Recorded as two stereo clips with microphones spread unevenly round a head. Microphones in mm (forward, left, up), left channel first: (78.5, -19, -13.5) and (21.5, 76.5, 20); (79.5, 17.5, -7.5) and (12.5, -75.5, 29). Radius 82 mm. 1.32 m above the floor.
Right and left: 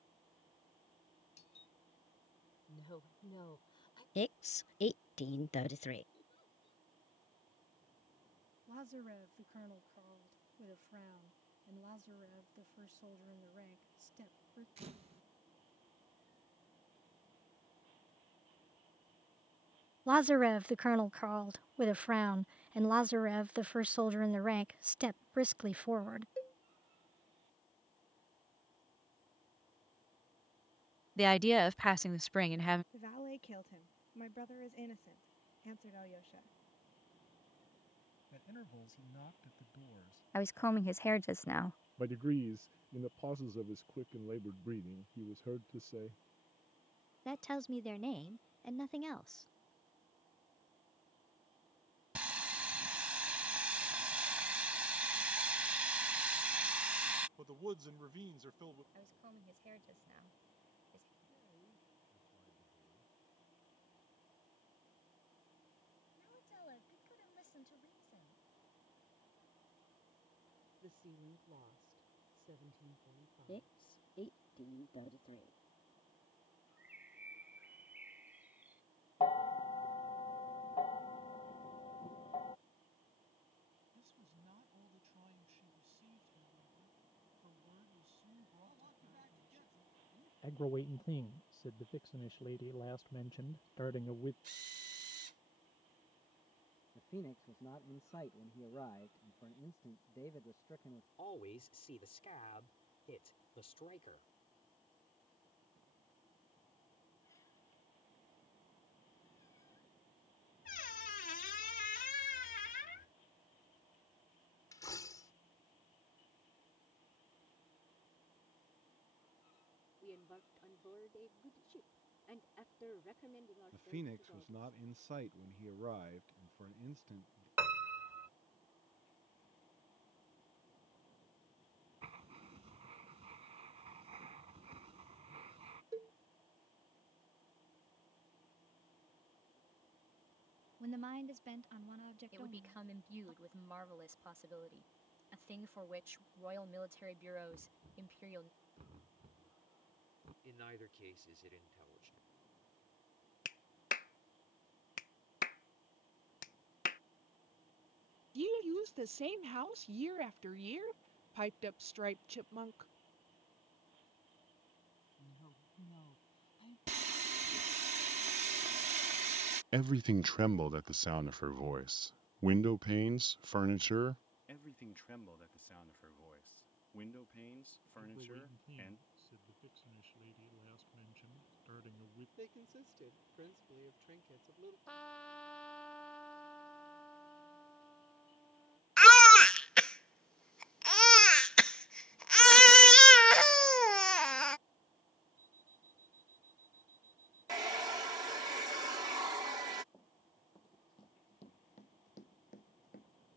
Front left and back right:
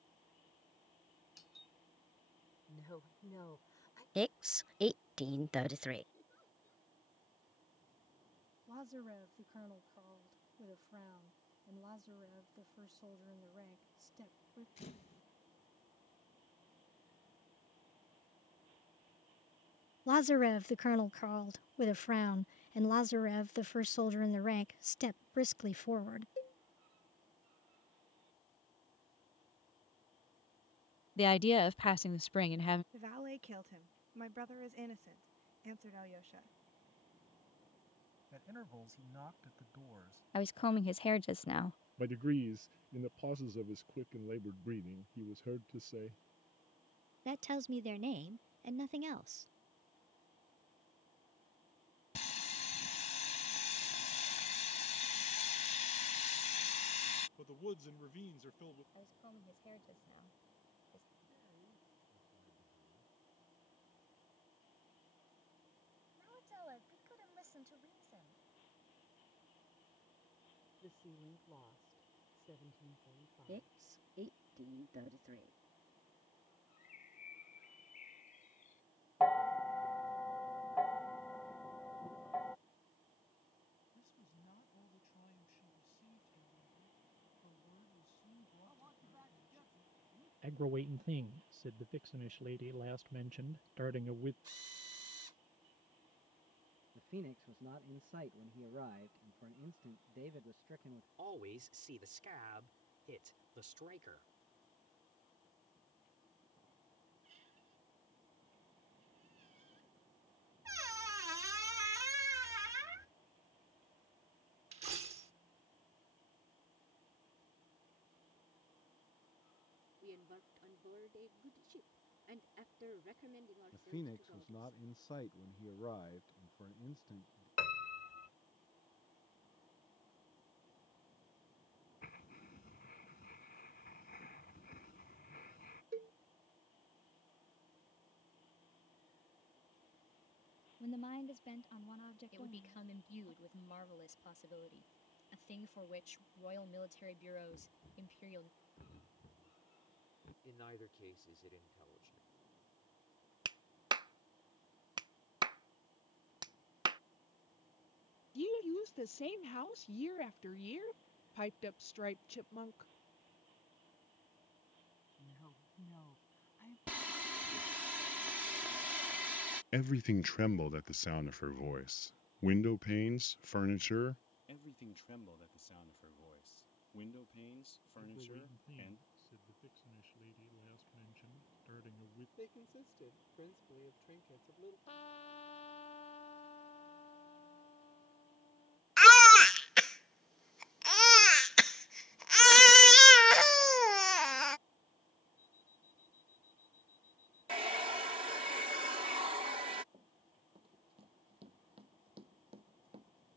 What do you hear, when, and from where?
1.4 s a doorbell: 40° right
2.7 s a woman speaking: 10° right
4.2 s a woman speaking: 40° right
6.1 s a giggle: 20° right
8.7 s a woman speaking: 165° left
14.8 s a camera shutter: 90° left
20.1 s a woman speaking: 45° left
26.4 s a cowbell: 30° left
31.2 s a woman speaking: 25° left
32.9 s a woman speaking: 105° right
38.3 s a man speaking: 65° right
40.3 s a woman speaking: 10° left
42.0 s a man speaking: 160° right
47.2 s a woman speaking: 125° right
52.1 s sawing: 80° left
57.4 s a man speaking: 70° left
58.9 s a woman speaking: 120° left
61.2 s a man speaking: 140° right
66.2 s a woman speaking: 65° right
70.8 s a woman speaking: 145° left
73.5 s a woman speaking: 115° right
76.8 s a bird: 45° left
79.2 s a bell: 25° right
83.9 s a woman speaking: 105° left
88.6 s a man speaking: 160° left
90.4 s a man speaking: 125° right
94.4 s a drill: 165° left
97.0 s a man speaking: 130° right
101.2 s a man speaking: 115° right
107.2 s a squeak: 135° right
110.7 s a squeak: 80° right
114.7 s a dropped coin: 135° right
120.0 s a woman speaking: 145° right
123.7 s a man speaking: 100° left
127.6 s a piano: 65° left
132.0 s writing: 100° left
135.9 s a cowbell: 165° right
140.8 s a woman speaking: 115° left
142.3 s a woman speaking: 50° left
147.5 s knocking: 100° left
150.4 s a man speaking: 120° left
153.4 s a clap: 90° right
158.3 s a woman speaking: 85° left
165.2 s a woman speaking: 20° right
166.9 s sawing: 155° left
169.7 s a man speaking: 75° left
174.5 s a man speaking: 20° left
178.0 s a man speaking: 100° left
182.4 s a woman speaking: 110° left
184.9 s a trumpet: 25° left
189.0 s a baby crying: 175° right
195.4 s an alarm clock: 55° left
197.5 s a hair dryer: 175° right
199.9 s running footsteps: 150° right; by 203.1 s 105° right